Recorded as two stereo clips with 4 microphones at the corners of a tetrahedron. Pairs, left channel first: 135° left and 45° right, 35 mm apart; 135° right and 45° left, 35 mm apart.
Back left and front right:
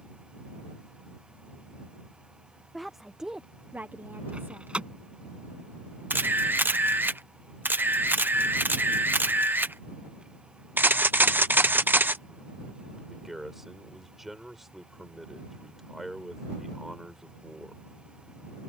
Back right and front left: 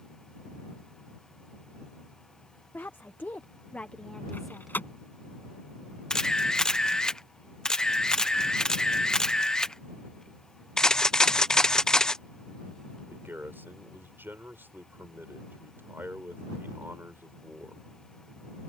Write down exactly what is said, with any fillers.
Perhaps I did, Raggedy Andy said. The garrison was generously permitted to retire with the honors of war.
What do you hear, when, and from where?
2.7 s a woman speaking: 135° right; by 5.3 s 25° right
4.3 s a door slam: 105° right
6.1 s a camera shutter: 60° right
13.1 s a man speaking: 35° left